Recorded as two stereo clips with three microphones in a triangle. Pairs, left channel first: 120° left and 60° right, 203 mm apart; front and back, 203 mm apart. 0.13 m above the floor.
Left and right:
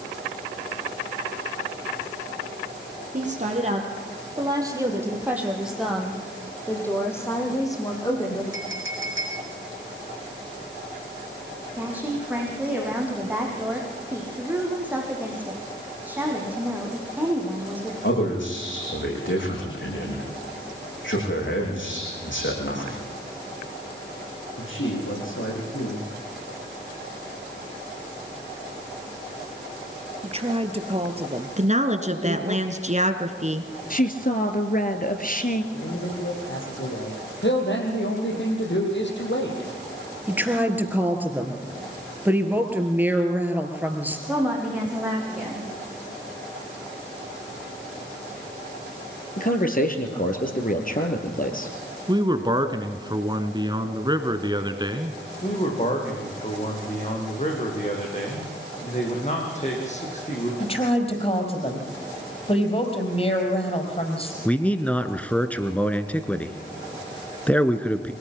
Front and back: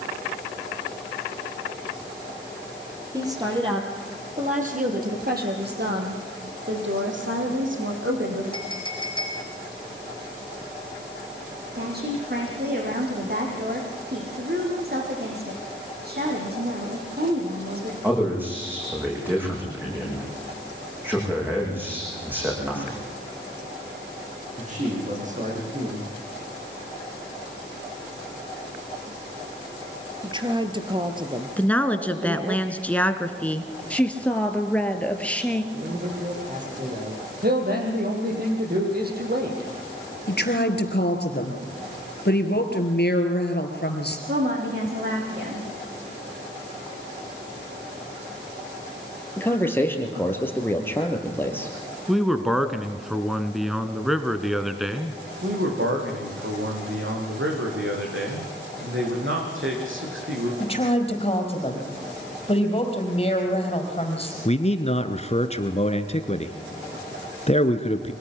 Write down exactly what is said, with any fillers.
He started up. The latch yielded to the pressure of his thumb. The door silently swung open with it. Dashing frantically around to the back door, he threw himself against it, shouting to know if anyone was within. Others of a different opinion shook their heads and said nothing. The chief let the spider through. He tried to call to them. The knowledge of that land's geography. She saw the red of shame. Till then, the only thing to do is to wait. He tried to call to them, but evoked a mere rattle from his... Beaumont began to laugh again. The conversation, of course, was the real charm of the place. We were bargaining for one beyond the river the other day. We were bargaining for one beyond the river the other day. They would not take sixty with... He tried to call to them, but evoked a mere rattle from his... We need not refer to remote antiquity. There we could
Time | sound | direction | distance
3.1 | a woman speaking | 105° right | 4.5 m
8.5 | a clink | 65° right | 4 m
11.8 | a woman speaking | 140° right | 6 m
18.0 | a man speaking | 100° left | 9.5 m
24.6 | a man speaking | 130° left | 9 m
30.2 | a woman speaking | 115° right | 2.5 m
31.6 | a woman speaking | 80° right | 1.8 m
33.9 | a woman speaking | 85° left | 2 m
35.7 | a man speaking | 130° left | 6.5 m
37.4 | a man speaking | 145° left | 5.5 m
40.3 | a woman speaking | 20° left | 3 m
44.3 | a woman speaking | 145° right | 9 m
49.4 | a man speaking | 80° left | 3.5 m
52.1 | a man speaking | 90° right | 1.7 m
55.4 | a man speaking | 175° left | 6 m
60.6 | a woman speaking | 60° left | 5 m
64.5 | a man speaking | 40° left | 1.6 m